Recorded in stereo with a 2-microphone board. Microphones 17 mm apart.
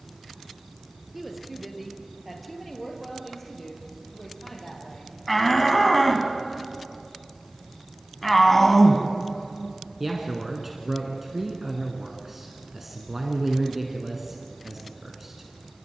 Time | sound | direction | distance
1.1 | a woman speaking | 10° right (ahead or behind) | 3.5 m
5.3 | a shout | 15° left (ahead or behind) | 1.7 m
10.0 | a man speaking | 20° right (ahead or behind) | 1.8 m